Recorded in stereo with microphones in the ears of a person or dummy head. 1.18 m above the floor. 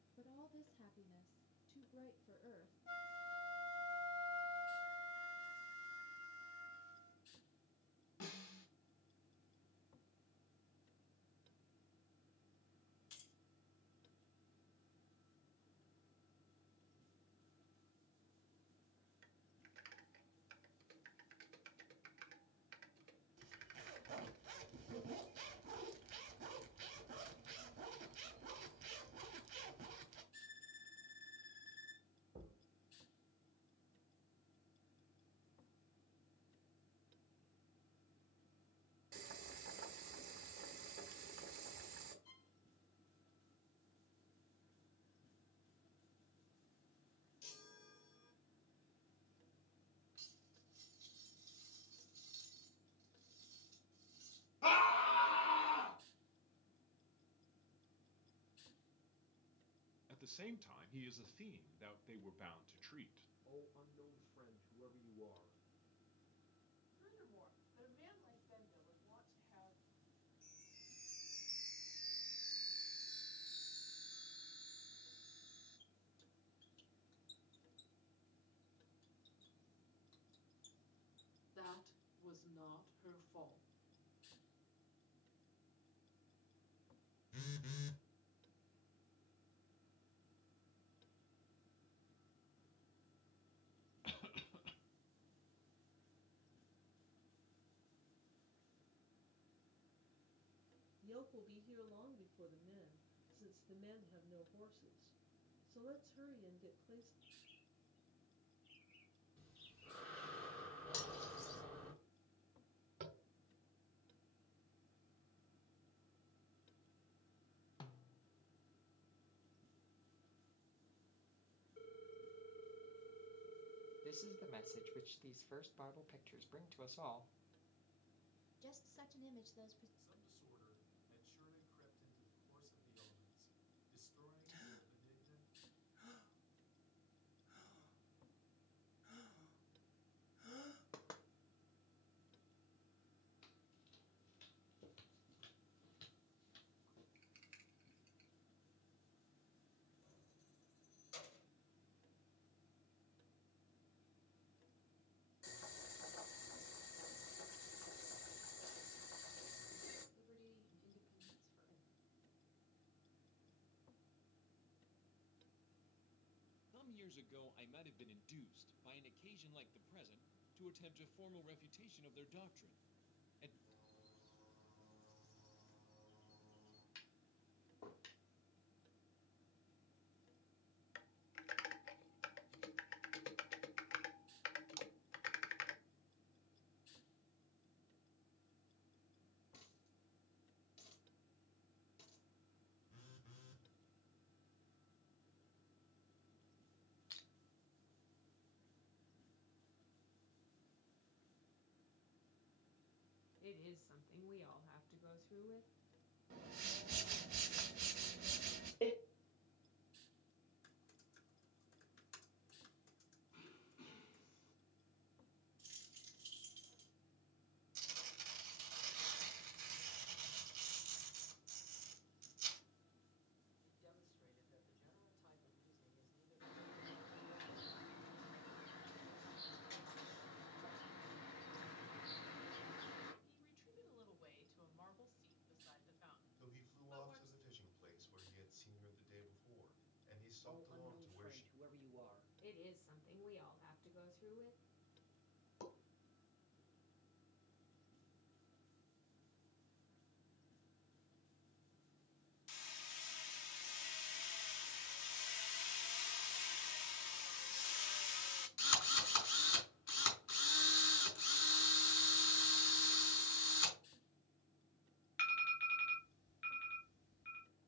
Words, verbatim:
But all this happiness, too bright for earth, At the same time, he is a theme that they were bound to treat. Oh, unknown friend, whoever you are. Furthermore, that a man like Benda would want to have... That was not her fault. Yoke will be here long before the men, since the men have no horses. So let's hurry and get places. This is the message which these first Bible pictures bring to us all. Just such an image those... Some disorder had surely crept into the course of the elements, destroying the benignant... Some years ago, I might have been induced, by an occasion like the present, to attempt a formal refutation of their doctrine. And it is something we all have to go through with. He demonstrated that the general type of reasoning is neither... way to a marble seat beside the fountain. Till he flew but off to the fishing place where he had seen her the day before, and he stalked oh, along to where friend, she... whoever you are. It is something we all have to go through with.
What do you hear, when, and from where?
0.2 s a woman speaking: 30° left (ahead or behind), 0.7 m
2.9 s a flute: 80° left, 1.2 m
8.2 s a snare drum: 60° left (ahead or behind), 2 m
13.1 s keys jangling: 80° left, 1.5 m
19.2 s typing on a keyboard: 60° right (ahead or behind), 1.1 m
23.4 s a zipper: 40° right (ahead or behind), 0.9 m
30.3 s a violin: 35° left (ahead or behind), 0.6 m
32.4 s a thud: 35° right (ahead or behind), 1.4 m
39.1 s boiling: 50° right (ahead or behind), 1.3 m
42.2 s a violin: 90° left, 4 m
47.4 s a chime: 50° left (ahead or behind), 2.5 m
50.1 s cutlery clinking: 15° right (ahead or behind), 1.7 m
54.6 s a scream: 30° left (ahead or behind), 2 m
60.1 s a man speaking: 10° right (ahead or behind), 1.0 m
63.5 s a man speaking: 35° left (ahead or behind), 1.2 m
67.0 s a woman speaking: 60° left (ahead or behind), 3 m
70.4 s a chime: 5° left (ahead or behind), 0.8 m
75.8 s a squeak: 70° left (ahead or behind), 3 m
81.5 s a woman speaking: 80° left, 3 m
87.3 s a phone buzzing: 40° left (ahead or behind), 0.8 m
94.0 s a cough: 25° left (ahead or behind), 1.1 m
101.0 s a woman speaking: 30° right (ahead or behind), 1.0 m
107.2 s a bird: 80° left, 4 m
109.4 s breathing: 5° left (ahead or behind), 1.7 m
110.9 s cutlery clinking: 70° left (ahead or behind), 1.8 m
113.0 s tapping: 40° right (ahead or behind), 1.0 m
117.8 s a snare drum: 25° left (ahead or behind), 0.6 m
121.8 s a ringtone: 50° left (ahead or behind), 0.9 m
124.0 s a man speaking: 10° left (ahead or behind), 1.1 m
128.6 s a woman speaking: 15° left (ahead or behind), 1.2 m
130.0 s a man speaking: 75° left (ahead or behind), 3.5 m
134.4 s a gasp: 75° left (ahead or behind), 4 m
140.9 s knocking: 20° left (ahead or behind), 0.7 m
143.4 s footsteps: 45° left (ahead or behind), 1.6 m; by 147.1 s 55° left (ahead or behind), 3.5 m
147.2 s a rattle: 10° right (ahead or behind), 1.6 m
150.0 s keys jangling: 85° left, 3.5 m
155.4 s boiling: 70° left (ahead or behind), 3.5 m
160.2 s a woman speaking: 85° left, 3 m
166.7 s a man speaking: 35° left (ahead or behind), 0.6 m
173.6 s a bird: 65° left (ahead or behind), 3.5 m
176.9 s tapping: 75° left (ahead or behind), 2 m
180.9 s typing on a keyboard: 60° left (ahead or behind), 0.6 m
184.8 s a splash: 35° right (ahead or behind), 0.5 m
189.5 s a dropped coin: 35° left (ahead or behind), 2.5 m
192.9 s a phone buzzing: 40° left (ahead or behind), 1.1 m
197.1 s crushing: 15° left (ahead or behind), 0.8 m
203.4 s a woman speaking: 75° left (ahead or behind), 0.8 m
206.3 s a whoosh: 45° right (ahead or behind), 1.4 m
208.8 s a door slam: 10° left (ahead or behind), 1.2 m
210.6 s typing on a keyboard: 85° left, 3.5 m
213.3 s throat clearing: 45° left (ahead or behind), 1.8 m
215.6 s keys jangling: 15° right (ahead or behind), 1.9 m
217.8 s tearing paper: 50° right (ahead or behind), 1.8 m
223.6 s a man speaking: 80° left, 4 m
226.4 s a bird: 45° left (ahead or behind), 3 m
233.2 s a woman speaking: 80° left, 3 m
236.4 s a man speaking: 75° left (ahead or behind), 3 m
240.4 s a man speaking: 40° right (ahead or behind), 1.2 m
242.4 s a woman speaking: 50° left (ahead or behind), 1.3 m
245.6 s a pop: 60° left (ahead or behind), 2 m
252.5 s hammering: 45° left (ahead or behind), 0.8 m
258.6 s a drill: 80° left, 4 m
265.2 s an alarm: 50° left (ahead or behind), 3 m